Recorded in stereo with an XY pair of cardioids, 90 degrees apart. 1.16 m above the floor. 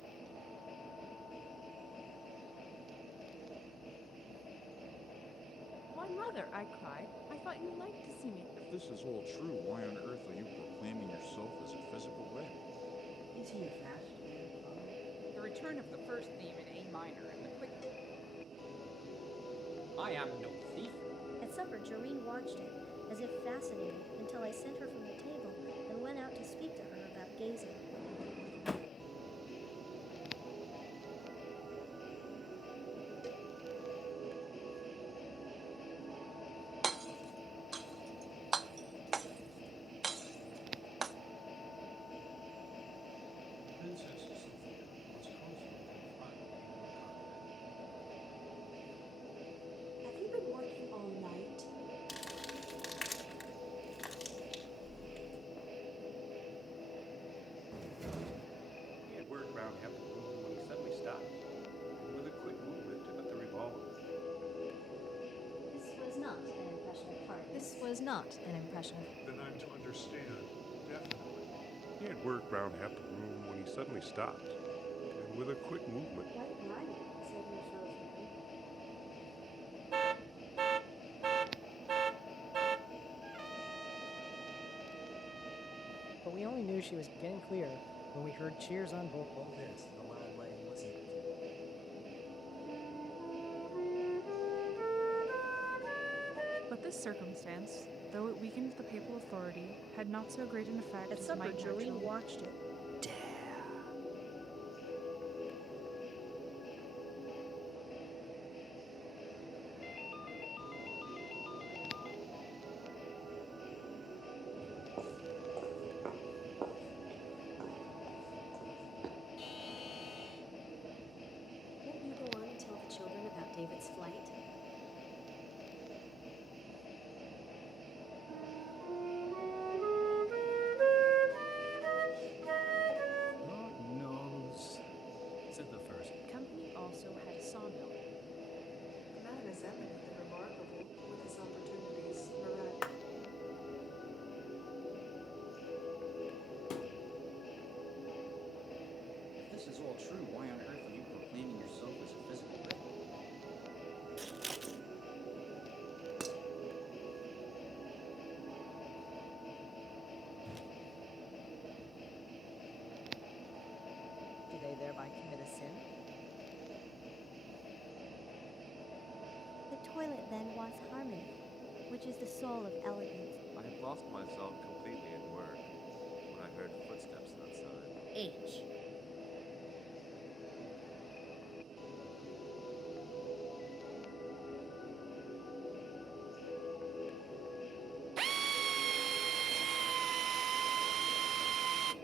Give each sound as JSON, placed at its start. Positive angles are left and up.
{"t": 5.9, "sound": "a woman speaking", "azimuth_deg": 40, "distance_m": 1.0}
{"t": 8.6, "sound": "a man speaking", "azimuth_deg": 30, "distance_m": 0.5}
{"t": 13.3, "sound": "a man speaking", "azimuth_deg": -60, "distance_m": 3.0}
{"t": 15.3, "sound": "a woman speaking", "azimuth_deg": -15, "distance_m": 1.5}
{"t": 17.8, "sound": "a cowbell", "azimuth_deg": 10, "distance_m": 6.0}
{"t": 20.0, "sound": "a man speaking", "azimuth_deg": -35, "distance_m": 3.0}
{"t": 21.4, "sound": "a woman speaking", "azimuth_deg": -20, "distance_m": 1.4}
{"t": 27.9, "sound": "a sliding door", "azimuth_deg": 20, "distance_m": 0.7}
{"t": 33.2, "sound": "a cowbell", "azimuth_deg": -25, "distance_m": 2.0}
{"t": 36.8, "sound": "hammering", "azimuth_deg": -40, "distance_m": 1.0}
{"t": 43.6, "sound": "a man speaking", "azimuth_deg": -70, "distance_m": 7.0}
{"t": 50.0, "sound": "a woman speaking", "azimuth_deg": -55, "distance_m": 5.0}
{"t": 52.1, "sound": "crumpling", "azimuth_deg": 25, "distance_m": 6.5}
{"t": 57.7, "sound": "a cupboard door", "azimuth_deg": -25, "distance_m": 0.9}
{"t": 59.1, "sound": "a man speaking", "azimuth_deg": -35, "distance_m": 3.0}
{"t": 65.7, "sound": "a woman speaking", "azimuth_deg": 40, "distance_m": 3.5}
{"t": 67.5, "sound": "a woman speaking", "azimuth_deg": 70, "distance_m": 0.7}
{"t": 69.2, "sound": "a man speaking", "azimuth_deg": 50, "distance_m": 3.5}
{"t": 72.0, "sound": "a man speaking", "azimuth_deg": -15, "distance_m": 0.7}
{"t": 76.3, "sound": "a woman speaking", "azimuth_deg": -30, "distance_m": 4.0}
{"t": 79.9, "sound": "an alarm", "azimuth_deg": -60, "distance_m": 1.3}
{"t": 83.2, "sound": "a trumpet", "azimuth_deg": -20, "distance_m": 1.5}
{"t": 86.2, "sound": "a man speaking", "azimuth_deg": 45, "distance_m": 0.7}
{"t": 89.3, "sound": "a man speaking", "azimuth_deg": 35, "distance_m": 5.5}
{"t": 92.7, "sound": "a flute", "azimuth_deg": -10, "distance_m": 4.5}
{"t": 96.7, "sound": "a woman speaking", "azimuth_deg": -55, "distance_m": 0.6}
{"t": 101.1, "sound": "a woman speaking", "azimuth_deg": -50, "distance_m": 0.6}
{"t": 103.0, "sound": "whispering", "azimuth_deg": -50, "distance_m": 0.8}
{"t": 109.8, "sound": "a ringtone", "azimuth_deg": 55, "distance_m": 1.7}
{"t": 114.6, "sound": "footsteps", "azimuth_deg": -50, "distance_m": 4.0}
{"t": 119.4, "sound": "a buzzer", "azimuth_deg": 65, "distance_m": 4.0}
{"t": 121.8, "sound": "a woman speaking", "azimuth_deg": 25, "distance_m": 3.0}
{"t": 128.3, "sound": "a flute", "azimuth_deg": -60, "distance_m": 6.0}
{"t": 133.4, "sound": "a man speaking", "azimuth_deg": 25, "distance_m": 1.6}
{"t": 136.2, "sound": "a woman speaking", "azimuth_deg": -40, "distance_m": 1.0}
{"t": 139.1, "sound": "a woman speaking", "azimuth_deg": 45, "distance_m": 5.0}
{"t": 142.8, "sound": "a clap", "azimuth_deg": 55, "distance_m": 1.7}
{"t": 146.7, "sound": "a thud", "azimuth_deg": 70, "distance_m": 1.8}
{"t": 149.4, "sound": "a man speaking", "azimuth_deg": -70, "distance_m": 1.7}
{"t": 154.2, "sound": "scissors", "azimuth_deg": -25, "distance_m": 1.4}
{"t": 156.2, "sound": "dishes clattering", "azimuth_deg": -30, "distance_m": 1.4}
{"t": 160.4, "sound": "a whoosh", "azimuth_deg": 5, "distance_m": 1.2}
{"t": 164.5, "sound": "a man speaking", "azimuth_deg": 30, "distance_m": 1.1}
{"t": 169.7, "sound": "a woman speaking", "azimuth_deg": 0, "distance_m": 0.7}
{"t": 173.6, "sound": "a man speaking", "azimuth_deg": 5, "distance_m": 1.1}
{"t": 178.2, "sound": "a woman speaking", "azimuth_deg": -30, "distance_m": 1.3}
{"t": 188.2, "sound": "a drill", "azimuth_deg": -65, "distance_m": 0.8}